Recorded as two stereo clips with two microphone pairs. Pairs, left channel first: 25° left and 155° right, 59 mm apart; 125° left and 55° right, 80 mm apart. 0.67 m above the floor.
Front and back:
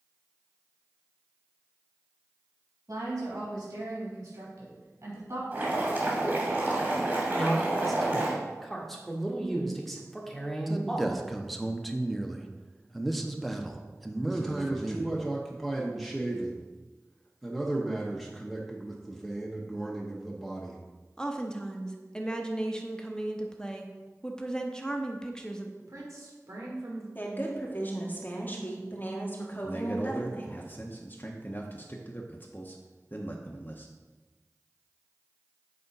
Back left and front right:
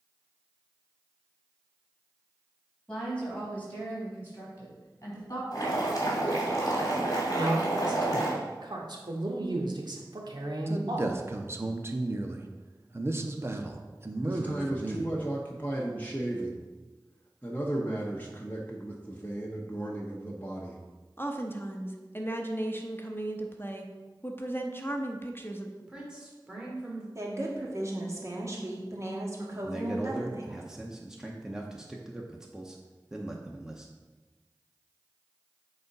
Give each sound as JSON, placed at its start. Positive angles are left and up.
{"t": 2.9, "sound": "a woman speaking", "azimuth_deg": -155, "distance_m": 3.5}
{"t": 5.5, "sound": "boiling", "azimuth_deg": 155, "distance_m": 2.5}
{"t": 7.3, "sound": "a man speaking", "azimuth_deg": -60, "distance_m": 1.4}
{"t": 10.7, "sound": "a man speaking", "azimuth_deg": -60, "distance_m": 0.7}
{"t": 14.2, "sound": "a man speaking", "azimuth_deg": 115, "distance_m": 0.8}
{"t": 21.2, "sound": "a woman speaking", "azimuth_deg": 90, "distance_m": 0.8}
{"t": 25.8, "sound": "a woman speaking", "azimuth_deg": -135, "distance_m": 1.7}
{"t": 27.1, "sound": "a woman speaking", "azimuth_deg": -20, "distance_m": 1.5}
{"t": 29.6, "sound": "a man speaking", "azimuth_deg": 25, "distance_m": 0.7}